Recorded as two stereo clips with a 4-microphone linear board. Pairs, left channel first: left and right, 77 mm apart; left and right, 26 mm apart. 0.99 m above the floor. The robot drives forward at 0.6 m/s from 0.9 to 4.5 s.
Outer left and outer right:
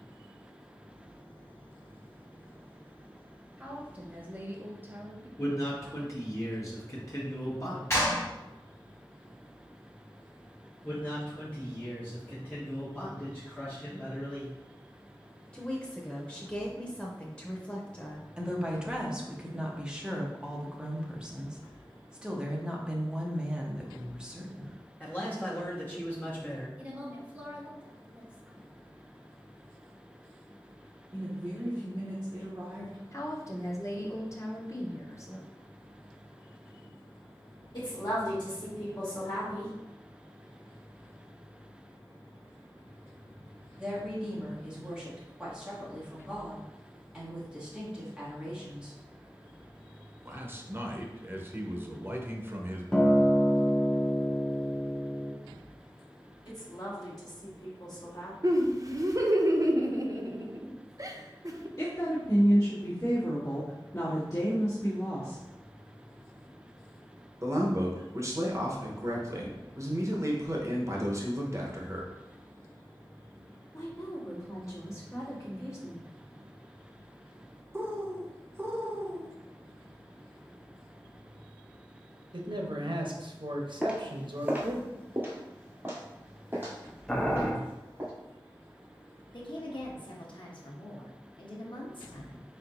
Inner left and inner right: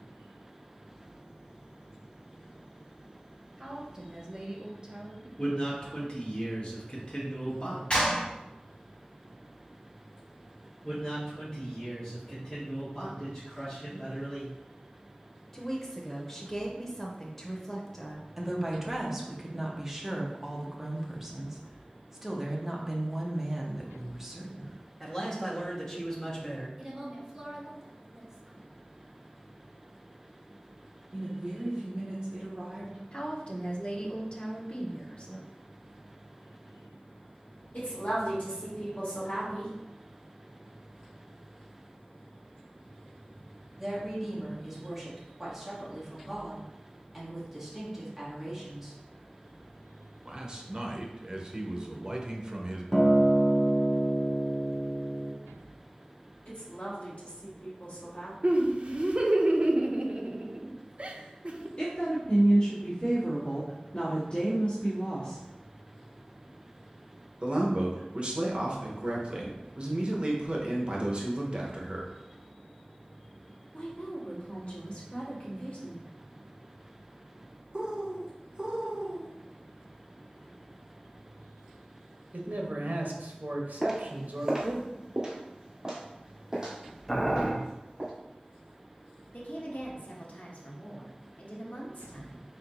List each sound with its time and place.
3.6 s a woman speaking: 15° right (ahead or behind), 1.0 m; by 5.3 s 25° right (ahead or behind), 0.6 m
5.4 s a man speaking: 40° left (ahead or behind), 1.4 m
7.9 s a clap: 35° left (ahead or behind), 2.5 m
10.8 s a man speaking: 20° left (ahead or behind), 2.0 m
15.5 s a woman speaking: 10° left (ahead or behind), 0.6 m
18.4 s a woman speaking: 10° right (ahead or behind), 0.9 m
25.0 s a man speaking: 20° left (ahead or behind), 1.4 m
26.8 s a woman speaking: 15° right (ahead or behind), 1.2 m
31.1 s a woman speaking: 30° right (ahead or behind), 1.1 m
33.1 s a woman speaking: 35° left (ahead or behind), 0.8 m
37.7 s a woman speaking: 45° left (ahead or behind), 2 m
43.8 s a woman speaking: 10° right (ahead or behind), 1.7 m
50.2 s a man speaking: 25° right (ahead or behind), 0.7 m
52.9 s a guitar: 10° left (ahead or behind), 0.7 m
56.5 s a woman speaking: 50° left (ahead or behind), 1.5 m
58.4 s laughter: 45° right (ahead or behind), 0.6 m
61.8 s a woman speaking: 45° left (ahead or behind), 1.6 m
67.4 s a man speaking: 35° right (ahead or behind), 0.9 m
73.7 s a woman speaking: 40° left (ahead or behind), 2 m
77.7 s a bird: 30° right (ahead or behind), 0.8 m
82.3 s a man speaking: 75° right (ahead or behind), 0.8 m
83.8 s footsteps: 10° right (ahead or behind), 1.0 m; by 88.1 s 20° right (ahead or behind), 3 m
87.1 s boiling: 10° left (ahead or behind), 0.9 m
89.3 s a woman speaking: 70° left (ahead or behind), 1.1 m